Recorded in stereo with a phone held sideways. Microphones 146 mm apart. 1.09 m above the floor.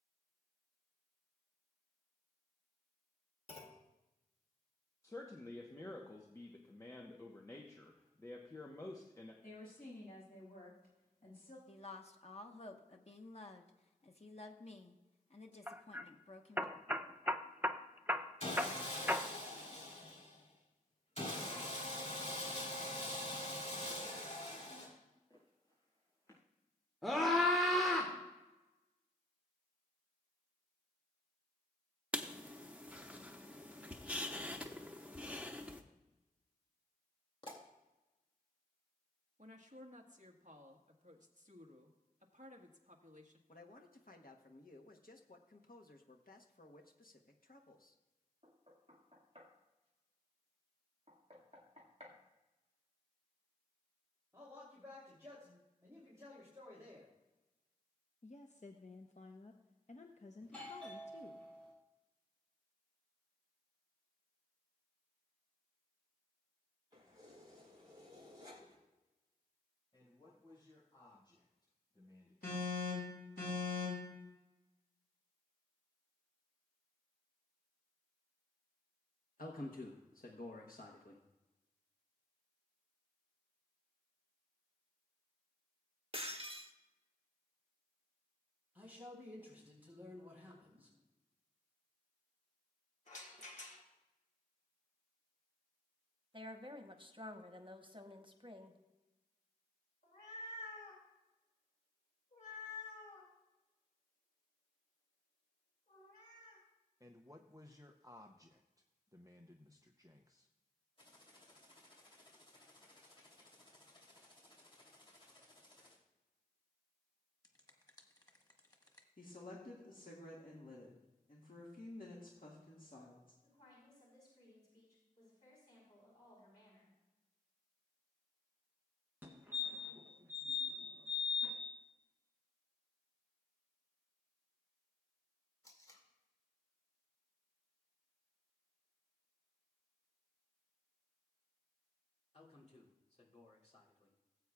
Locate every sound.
3.5 s a clunk: 45° left (ahead or behind), 1.4 m
5.0 s a man speaking: 20° left (ahead or behind), 1.0 m
9.4 s a woman speaking: 80° left, 6 m
11.7 s a woman speaking: 45° left (ahead or behind), 1.0 m
15.7 s hammering: 15° right (ahead or behind), 0.5 m
18.4 s sawing: 60° left (ahead or behind), 4 m
25.3 s footsteps: 25° left (ahead or behind), 4.5 m; by 26.4 s 20° left (ahead or behind), 4 m
27.0 s a scream: centre (ahead or behind), 1.3 m
32.1 s writing: 10° right (ahead or behind), 0.8 m
37.4 s a pop: 35° left (ahead or behind), 2.5 m
39.4 s a woman speaking: 55° right (ahead or behind), 1.5 m
43.5 s a man speaking: 85° left, 1.2 m
48.4 s knocking: 45° right (ahead or behind), 1.9 m
54.3 s a man speaking: 20° right (ahead or behind), 3 m
58.2 s a woman speaking: 50° left (ahead or behind), 0.7 m
60.4 s a doorbell: 10° left (ahead or behind), 4.5 m
66.9 s keys jangling: 30° right (ahead or behind), 4 m
69.9 s a man speaking: 35° left (ahead or behind), 5.5 m
72.4 s an alarm: 85° left, 5 m
79.4 s a man speaking: 80° left, 1.0 m
86.1 s breaking glass: 40° right (ahead or behind), 0.9 m
88.8 s a man speaking: 10° right (ahead or behind), 4 m
93.1 s a rattle: 55° left (ahead or behind), 1.4 m
96.3 s a woman speaking: 35° right (ahead or behind), 1.0 m
100.0 s a cat meowing: 65° left (ahead or behind), 3 m
107.0 s a man speaking: 25° right (ahead or behind), 0.6 m
111.0 s typing on a keyboard: 35° left (ahead or behind), 3 m
117.4 s a finger snap: 25° left (ahead or behind), 1.3 m
119.2 s a woman speaking: 70° left (ahead or behind), 1.8 m
123.4 s a woman speaking: 75° left (ahead or behind), 4 m
129.2 s a fire alarm: 15° right (ahead or behind), 2.0 m
135.6 s tape being pulled: 25° left (ahead or behind), 2 m
142.3 s a man speaking: 50° left (ahead or behind), 2.5 m